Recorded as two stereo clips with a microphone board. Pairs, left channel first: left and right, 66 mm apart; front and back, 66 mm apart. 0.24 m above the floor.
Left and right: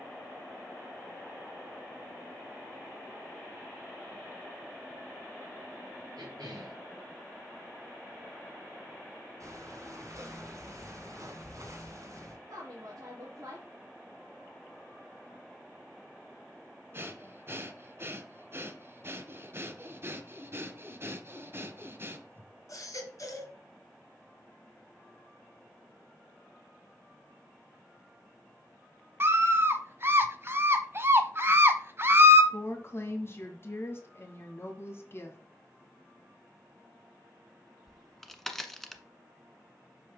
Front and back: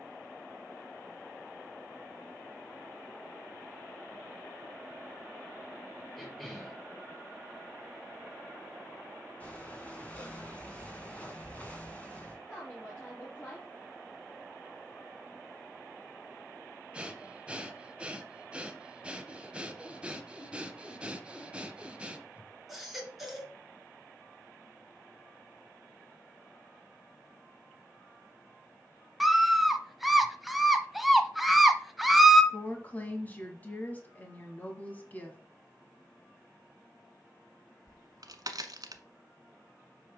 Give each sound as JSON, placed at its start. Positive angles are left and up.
{"t": 6.2, "sound": "a cough", "azimuth_deg": -85, "distance_m": 4.0}
{"t": 9.4, "sound": "breathing", "azimuth_deg": -65, "distance_m": 2.0}
{"t": 12.5, "sound": "a woman speaking", "azimuth_deg": -70, "distance_m": 3.5}
{"t": 16.9, "sound": "breathing", "azimuth_deg": -115, "distance_m": 0.9}
{"t": 22.7, "sound": "a baby crying", "azimuth_deg": 95, "distance_m": 2.0}
{"t": 29.2, "sound": "a scream", "azimuth_deg": -95, "distance_m": 1.1}
{"t": 32.5, "sound": "a woman speaking", "azimuth_deg": 60, "distance_m": 1.8}
{"t": 37.9, "sound": "a crack", "azimuth_deg": 175, "distance_m": 0.8}